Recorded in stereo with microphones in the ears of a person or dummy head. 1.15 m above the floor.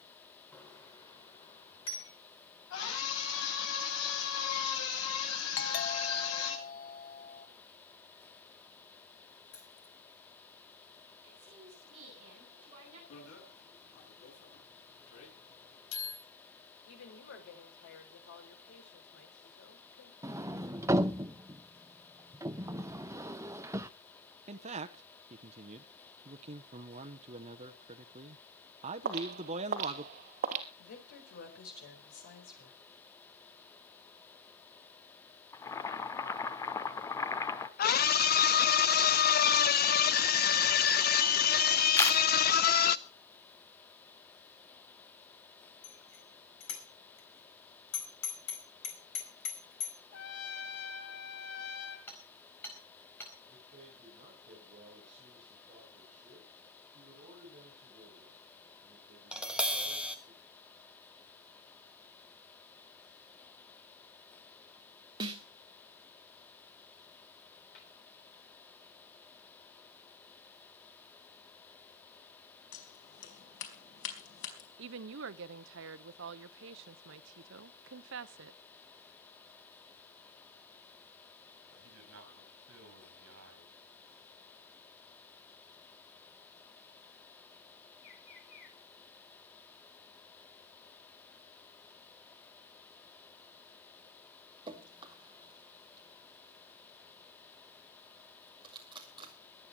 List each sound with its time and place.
0.5 s a bicycle bell: 10° left (ahead or behind), 3 m; by 2.1 s 35° left (ahead or behind), 3.5 m
2.7 s a scream: 85° left, 9.5 m
5.6 s a doorbell: 60° left (ahead or behind), 1.4 m
9.5 s keys jangling: 60° left (ahead or behind), 3 m
11.2 s a woman speaking: 35° right (ahead or behind), 8.5 m
13.1 s a bicycle bell: 75° left (ahead or behind), 9.5 m
16.9 s a woman speaking: 70° left (ahead or behind), 5.5 m
20.2 s a sliding door: 10° right (ahead or behind), 0.7 m
24.5 s a man speaking: 30° right (ahead or behind), 0.7 m
29.1 s footsteps: 50° right (ahead or behind), 1.8 m; by 30.6 s 40° right (ahead or behind), 1.5 m
30.8 s a woman speaking: 55° left (ahead or behind), 4.5 m
35.5 s boiling: 15° left (ahead or behind), 1.1 m
37.8 s a scream: 45° left (ahead or behind), 0.8 m
42.0 s a camera shutter: 15° left (ahead or behind), 1.3 m
45.8 s a bicycle bell: 70° left (ahead or behind), 5 m
50.1 s a trumpet: 75° left (ahead or behind), 2.5 m
52.1 s hammering: 15° left (ahead or behind), 4 m
53.5 s a man speaking: 35° right (ahead or behind), 5.5 m
59.3 s tapping: 5° right (ahead or behind), 1.1 m
65.2 s a snare drum: 20° right (ahead or behind), 1.7 m
67.7 s a cupboard door: 60° left (ahead or behind), 8.5 m
72.7 s scissors: 80° left, 5 m
74.8 s a woman speaking: 60° right (ahead or behind), 0.6 m
81.7 s a man speaking: 75° right (ahead or behind), 6 m
88.0 s a bird: 65° left (ahead or behind), 3.5 m
94.7 s dripping: 25° right (ahead or behind), 2 m